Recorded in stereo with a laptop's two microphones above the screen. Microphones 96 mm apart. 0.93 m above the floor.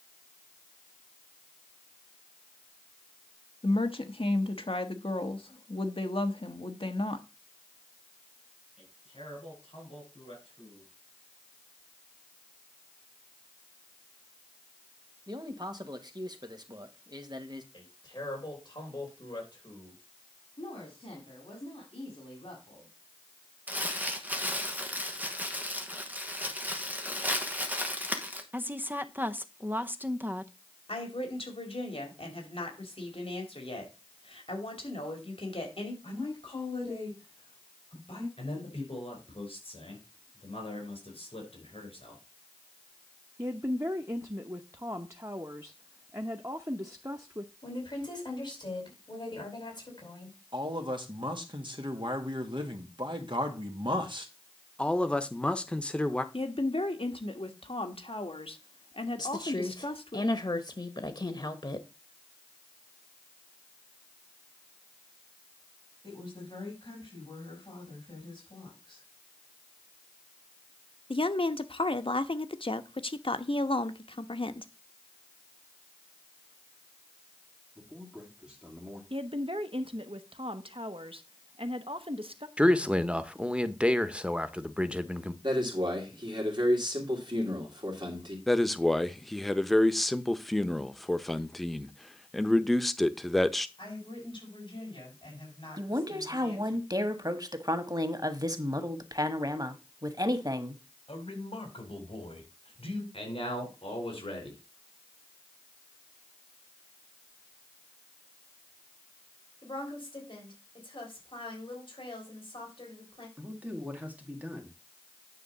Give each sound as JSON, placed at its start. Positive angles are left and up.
{"t": 3.6, "sound": "a woman speaking", "side_deg": 70, "distance_m": 1.1}
{"t": 8.8, "sound": "a man speaking", "side_deg": 75, "distance_m": 6.0}
{"t": 15.3, "sound": "a man speaking", "side_deg": -45, "distance_m": 1.4}
{"t": 17.7, "sound": "a man speaking", "side_deg": 45, "distance_m": 3.5}
{"t": 20.6, "sound": "a woman speaking", "side_deg": 80, "distance_m": 2.5}
{"t": 23.7, "sound": "crumpling", "side_deg": -15, "distance_m": 1.1}
{"t": 28.5, "sound": "a woman speaking", "side_deg": -20, "distance_m": 0.7}
{"t": 30.9, "sound": "a woman speaking", "side_deg": 75, "distance_m": 2.5}
{"t": 36.0, "sound": "a woman speaking", "side_deg": 75, "distance_m": 4.5}
{"t": 38.4, "sound": "a man speaking", "side_deg": 80, "distance_m": 4.5}
{"t": 43.4, "sound": "a woman speaking", "side_deg": -30, "distance_m": 0.8}
{"t": 47.6, "sound": "a woman speaking", "side_deg": 50, "distance_m": 5.0}
{"t": 50.5, "sound": "a man speaking", "side_deg": -55, "distance_m": 1.8}
{"t": 54.8, "sound": "a man speaking", "side_deg": 10, "distance_m": 1.0}
{"t": 56.3, "sound": "a woman speaking", "side_deg": 75, "distance_m": 1.3}
{"t": 59.2, "sound": "a woman speaking", "side_deg": 50, "distance_m": 1.1}
{"t": 66.0, "sound": "a woman speaking", "side_deg": 45, "distance_m": 5.0}
{"t": 71.1, "sound": "a woman speaking", "side_deg": 65, "distance_m": 0.8}
{"t": 77.8, "sound": "a man speaking", "side_deg": -5, "distance_m": 2.0}
{"t": 79.1, "sound": "a woman speaking", "side_deg": -70, "distance_m": 1.0}
{"t": 82.6, "sound": "a man speaking", "side_deg": -10, "distance_m": 0.9}
{"t": 85.4, "sound": "a man speaking", "side_deg": -55, "distance_m": 2.5}
{"t": 88.5, "sound": "a man speaking", "side_deg": 0, "distance_m": 0.8}
{"t": 93.8, "sound": "a woman speaking", "side_deg": 55, "distance_m": 7.0}
{"t": 95.8, "sound": "a woman speaking", "side_deg": -40, "distance_m": 1.5}
{"t": 101.1, "sound": "a man speaking", "side_deg": 80, "distance_m": 2.5}
{"t": 103.1, "sound": "a man speaking", "side_deg": 75, "distance_m": 4.0}
{"t": 109.6, "sound": "a woman speaking", "side_deg": 60, "distance_m": 4.0}
{"t": 113.4, "sound": "a man speaking", "side_deg": -15, "distance_m": 1.8}